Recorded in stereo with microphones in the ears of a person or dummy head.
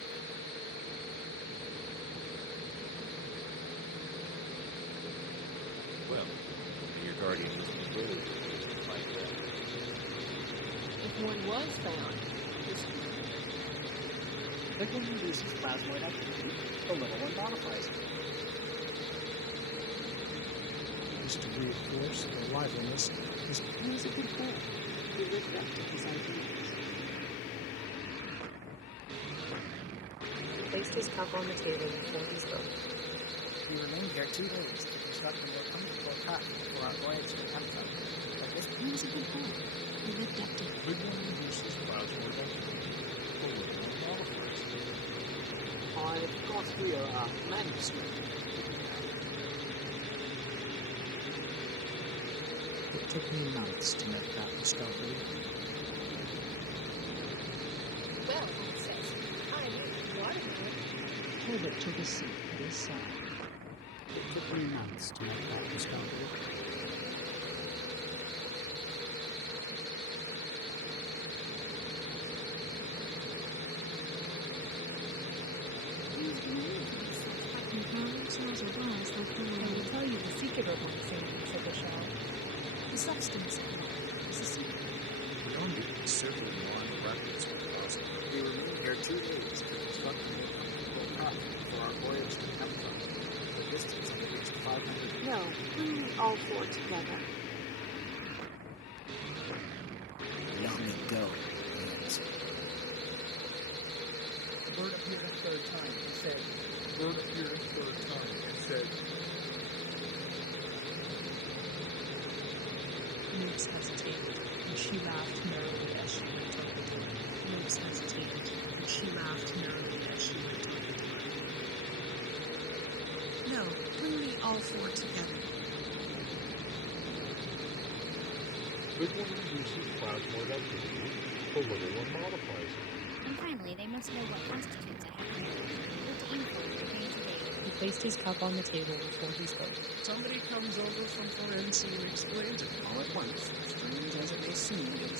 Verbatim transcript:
Well, your guardian was concluded like that. If one was found, just Pickling reduces plasmoid activity, the little one modifies it. This degree of force or liveliness is always a good call. He lived up to his ideas. He placed his cup on the table before he spoke. We remained here two days to construct a more comfortable hut for our voyage to Kempton, but this proves a good call. He lived up to Big one reduces plasmoid activity, the little one modifies it. I've got here a manuscript. It took me months to make that discovery. Well, he says, I need water. Herbert took a seat at his side. It took me months to make that discovery. I will tell you the secret of my singing, said the shawl. The substance of it is a secret. We only need several more records for the possible. We remained here two days to construct a more comfortable hut for our voyage to Kempton. The distance of it is five hundred. No, only all four together. Long ago, he answered. The bird appeared a third time, he said. The bird appeared a third time, he said. Newts hesitated, and she laughed merrily as she went up the time. Newts hesitated, and she laughed merrily as she went up the time. No, bring me all four together. Big one reduces plasmoid activity, the little one modifies it. And finally, they must know what constitutes a happy marriage. What info they came today. He placed his cup on the table before he spoke. Somebody comes over from Florence and explains it all at once. Strange as it may seem,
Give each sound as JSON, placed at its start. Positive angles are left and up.
{"t": 6.1, "sound": "a man speaking", "side_deg": -80}
{"t": 11.0, "sound": "a woman speaking", "side_deg": -25}
{"t": 14.8, "sound": "a man speaking", "side_deg": -20}
{"t": 21.2, "sound": "a man speaking", "side_deg": 60}
{"t": 23.8, "sound": "a woman speaking", "side_deg": 40}
{"t": 30.6, "sound": "a woman speaking", "side_deg": -15}
{"t": 33.7, "sound": "a man speaking", "side_deg": 65}
{"t": 38.8, "sound": "a woman speaking", "side_deg": -25}
{"t": 40.8, "sound": "a man speaking", "side_deg": 70}
{"t": 46.0, "sound": "a man speaking", "side_deg": -25}
{"t": 52.9, "sound": "a man speaking", "side_deg": -15}
{"t": 58.3, "sound": "a woman speaking", "side_deg": -55}
{"t": 61.4, "sound": "a woman speaking", "side_deg": -25}
{"t": 64.1, "sound": "a man speaking", "side_deg": 80}
{"t": 76.2, "sound": "a woman speaking", "side_deg": 45}
{"t": 77.7, "sound": "a woman speaking", "side_deg": -35}
{"t": 79.6, "sound": "a woman speaking", "side_deg": -45}
{"t": 82.9, "sound": "a woman speaking", "side_deg": 55}
{"t": 85.5, "sound": "a man speaking", "side_deg": -45}
{"t": 88.3, "sound": "a man speaking", "side_deg": 60}
{"t": 95.2, "sound": "a woman speaking", "side_deg": -20}
{"t": 100.5, "sound": "a man speaking", "side_deg": 90}
{"t": 104.7, "sound": "a man speaking", "side_deg": -50}
{"t": 106.8, "sound": "a man speaking", "side_deg": 50}
{"t": 113.3, "sound": "a woman speaking", "side_deg": -65}
{"t": 117.4, "sound": "a woman speaking", "side_deg": -85}
{"t": 123.5, "sound": "a woman speaking", "side_deg": -60}
{"t": 128.9, "sound": "a man speaking", "side_deg": -5}
{"t": 133.2, "sound": "a woman speaking", "side_deg": -40}
{"t": 137.7, "sound": "a woman speaking", "side_deg": -30}
{"t": 140.0, "sound": "a woman speaking", "side_deg": -50}
{"t": 142.8, "sound": "a man speaking", "side_deg": -55}